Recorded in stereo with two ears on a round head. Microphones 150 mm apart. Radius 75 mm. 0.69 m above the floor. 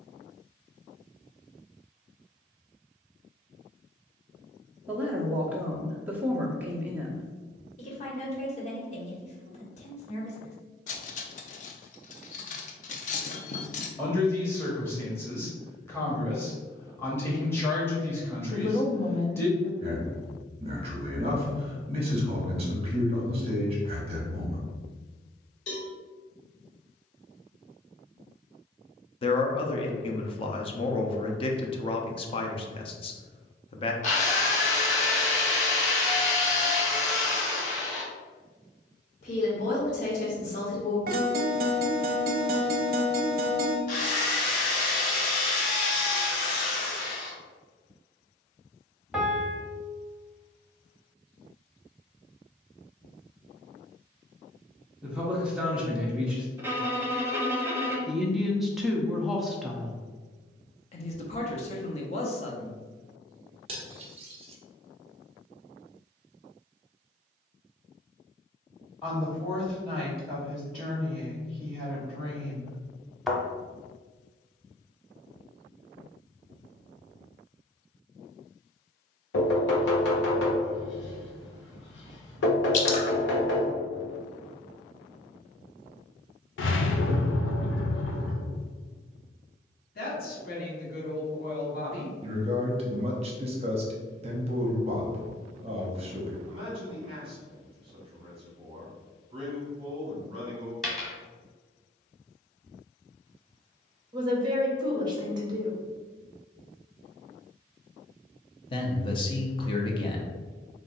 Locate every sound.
4.9 s a woman speaking: 10° right (ahead or behind), 1.0 m
7.8 s a woman speaking: 45° left (ahead or behind), 1.4 m
10.9 s cutlery clinking: 45° left (ahead or behind), 0.6 m
14.0 s a man speaking: 15° left (ahead or behind), 1.4 m
18.5 s a woman speaking: 35° left (ahead or behind), 0.7 m
19.8 s a man speaking: 35° right (ahead or behind), 1.4 m
25.7 s a cowbell: 70° left (ahead or behind), 1.5 m
29.2 s a man speaking: 30° left (ahead or behind), 0.6 m
34.0 s a drill: 45° left (ahead or behind), 1.4 m
39.2 s a woman speaking: 40° left (ahead or behind), 1.4 m
41.1 s a guitar: 55° right (ahead or behind), 0.7 m
43.9 s a drill: 50° left (ahead or behind), 1.4 m
49.1 s a piano: 5° right (ahead or behind), 0.8 m
55.0 s a man speaking: 5° right (ahead or behind), 1.0 m
56.6 s a violin: 15° right (ahead or behind), 0.9 m
58.1 s a woman speaking: centre (ahead or behind), 0.6 m
60.9 s a man speaking: 40° left (ahead or behind), 0.9 m
63.7 s cutlery clinking: 35° right (ahead or behind), 0.9 m
69.0 s a woman speaking: 25° left (ahead or behind), 1.7 m
73.3 s a thud: centre (ahead or behind), 0.7 m
79.3 s knocking: 75° left (ahead or behind), 1.1 m
82.7 s dripping: 45° left (ahead or behind), 0.7 m
86.6 s a whoosh: 85° left, 0.8 m
90.0 s a woman speaking: 60° left (ahead or behind), 1.8 m
92.2 s a man speaking: 35° right (ahead or behind), 0.9 m
96.5 s a man speaking: 35° right (ahead or behind), 1.6 m
100.8 s a dropped coin: centre (ahead or behind), 1.1 m
104.1 s a woman speaking: 25° right (ahead or behind), 0.8 m
108.7 s a man speaking: 30° left (ahead or behind), 0.8 m